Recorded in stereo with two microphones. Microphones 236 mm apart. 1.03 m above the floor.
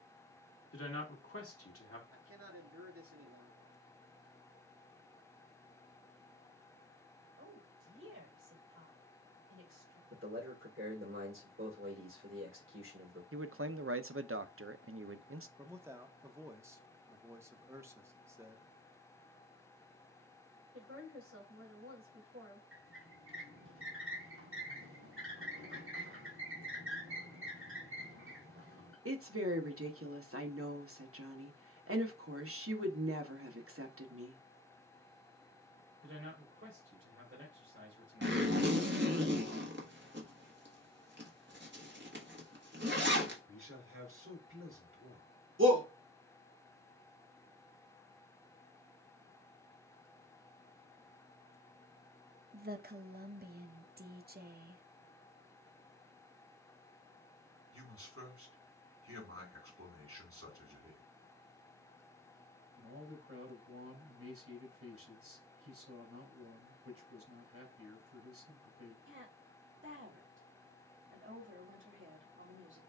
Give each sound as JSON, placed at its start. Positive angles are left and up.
{"t": 0.7, "sound": "a man speaking", "side_deg": 75, "distance_m": 1.8}
{"t": 2.1, "sound": "a man speaking", "side_deg": -80, "distance_m": 3.0}
{"t": 7.4, "sound": "a woman speaking", "side_deg": -65, "distance_m": 3.5}
{"t": 10.1, "sound": "a man speaking", "side_deg": -65, "distance_m": 3.0}
{"t": 13.3, "sound": "a man speaking", "side_deg": -70, "distance_m": 0.6}
{"t": 15.6, "sound": "a man speaking", "side_deg": -10, "distance_m": 1.0}
{"t": 20.7, "sound": "a woman speaking", "side_deg": -75, "distance_m": 2.5}
{"t": 22.7, "sound": "a squeak", "side_deg": -65, "distance_m": 2.0}
{"t": 29.1, "sound": "a woman speaking", "side_deg": -75, "distance_m": 1.0}
{"t": 36.0, "sound": "a man speaking", "side_deg": -60, "distance_m": 3.0}
{"t": 38.2, "sound": "a zipper", "side_deg": -55, "distance_m": 1.3}
{"t": 43.5, "sound": "a man speaking", "side_deg": -70, "distance_m": 3.5}
{"t": 45.6, "sound": "a shout", "side_deg": -60, "distance_m": 1.4}
{"t": 52.5, "sound": "a woman speaking", "side_deg": -45, "distance_m": 0.8}
{"t": 57.7, "sound": "a man speaking", "side_deg": -75, "distance_m": 4.0}
{"t": 62.8, "sound": "a man speaking", "side_deg": -75, "distance_m": 3.0}
{"t": 69.1, "sound": "a woman speaking", "side_deg": -60, "distance_m": 2.0}